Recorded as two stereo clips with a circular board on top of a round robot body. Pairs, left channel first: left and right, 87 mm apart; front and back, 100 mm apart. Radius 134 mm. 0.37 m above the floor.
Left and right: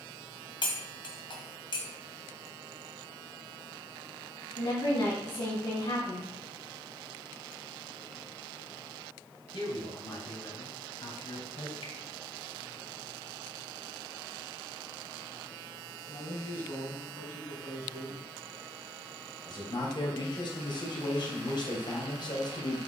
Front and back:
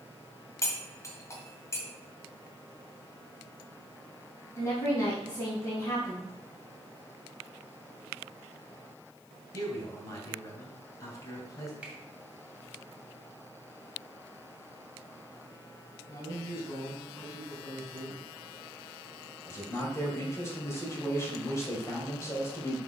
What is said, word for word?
And every night the same thing happened. Here we are, my dear, after a break. Is it not their interest in the situation in which they found themselves to be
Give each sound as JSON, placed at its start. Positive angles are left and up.
{"t": 0.6, "sound": "cutlery clinking", "azimuth_deg": 60, "distance_m": 1.7}
{"t": 4.6, "sound": "a woman speaking", "azimuth_deg": 60, "distance_m": 3.5}
{"t": 9.5, "sound": "a man speaking", "azimuth_deg": 55, "distance_m": 2.5}
{"t": 11.8, "sound": "a finger snap", "azimuth_deg": 105, "distance_m": 2.5}
{"t": 16.1, "sound": "a man speaking", "azimuth_deg": 55, "distance_m": 4.0}
{"t": 19.5, "sound": "a man speaking", "azimuth_deg": 60, "distance_m": 3.0}